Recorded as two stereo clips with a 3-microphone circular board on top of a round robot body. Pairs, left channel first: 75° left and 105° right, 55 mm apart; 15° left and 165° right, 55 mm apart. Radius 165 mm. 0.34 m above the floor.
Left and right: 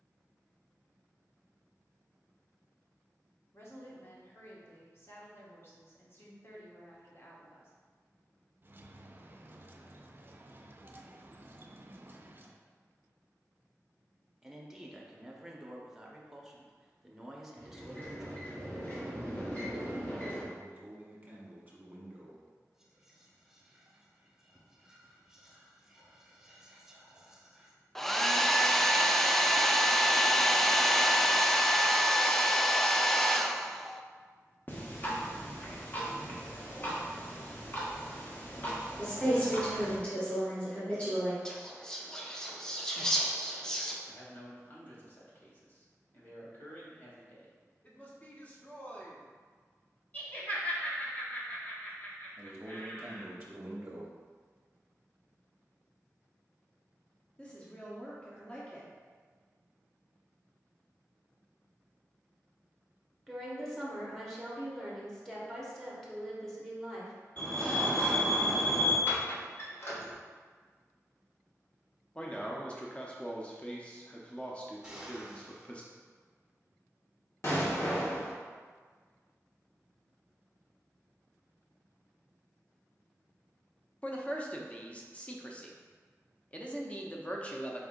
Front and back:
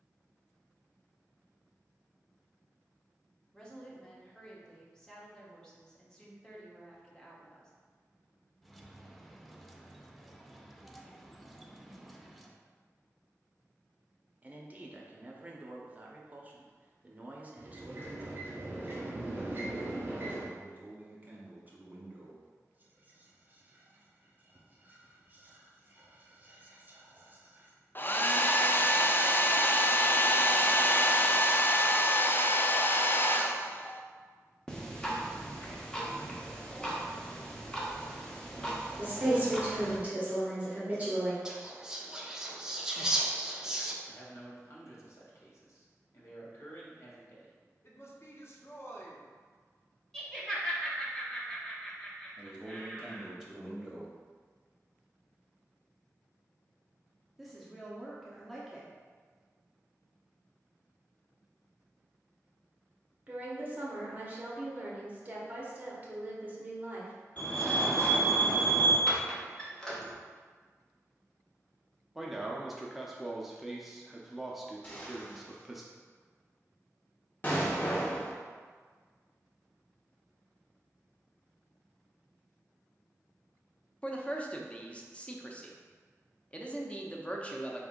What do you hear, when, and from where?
3.5 s a woman speaking: 90° left, 1.3 m
8.6 s keys jangling: 75° right, 0.6 m
14.4 s a man speaking: straight behind, 1.0 m
17.6 s a sliding door: 140° left, 1.1 m
20.6 s a man speaking: 150° right, 1.3 m
22.7 s whispering: straight behind, 1.1 m
27.9 s a hair dryer: 5° right, 0.5 m
34.7 s ticking: 80° left, 1.1 m
39.0 s a woman speaking: 140° left, 1.7 m
41.5 s whispering: 135° left, 0.9 m
44.0 s a man speaking: 30° left, 1.8 m
47.8 s a man speaking: 20° left, 1.2 m
50.1 s laughter: 80° left, 1.5 m
52.4 s a man speaking: 65° right, 1.0 m
57.4 s a woman speaking: 105° left, 1.0 m
63.3 s a woman speaking: 155° left, 1.4 m
67.4 s a fire alarm: 55° left, 1.8 m
69.1 s a squeak: 90° left, 1.3 m
72.2 s a man speaking: 110° left, 0.8 m
74.8 s an explosion: 40° right, 1.2 m
77.4 s an explosion: 60° left, 1.5 m
84.0 s a man speaking: 45° left, 0.8 m